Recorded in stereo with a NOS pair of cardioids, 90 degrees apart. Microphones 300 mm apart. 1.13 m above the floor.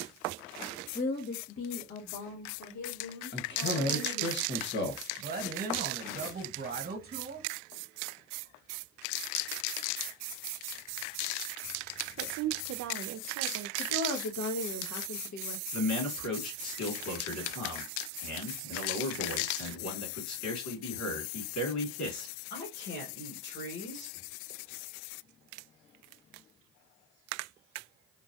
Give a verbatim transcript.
Will this be a bomb for his room? I'm telling him to express himself. Let him on a double bridal tool? It seems to Dolly incredible. The door of the dining room happens to be where... The man approached still closer to Tom, and, in a lower voice, and one that could scarcely be heard, he fairly hissed, I can't eat trees.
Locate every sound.
0.9 s a woman speaking: 25° left, 0.6 m; by 4.3 s 70° left, 2.5 m
3.3 s a man speaking: 40° left, 1.3 m
5.2 s a woman speaking: 35° right, 1.2 m
12.2 s a woman speaking: 55° right, 0.6 m
13.8 s a woman speaking: 70° left, 1.0 m
15.7 s a man speaking: 65° left, 2.5 m
22.5 s a woman speaking: 60° left, 1.7 m